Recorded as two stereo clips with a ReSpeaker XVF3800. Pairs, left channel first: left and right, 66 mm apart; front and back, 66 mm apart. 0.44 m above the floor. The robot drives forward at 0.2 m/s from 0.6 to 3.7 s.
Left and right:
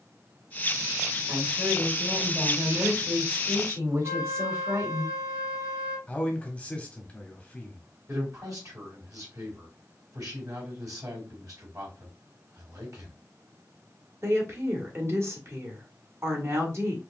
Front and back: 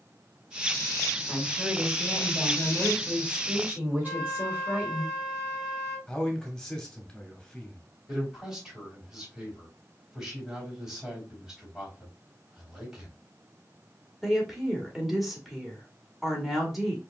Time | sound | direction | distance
1.3 | a woman speaking | 105° right | 1.7 m
4.0 | a flute | 90° right | 2 m
6.1 | a man speaking | 65° left | 1.1 m
8.1 | a man speaking | 95° right | 2.5 m
14.2 | a woman speaking | 95° right | 1.5 m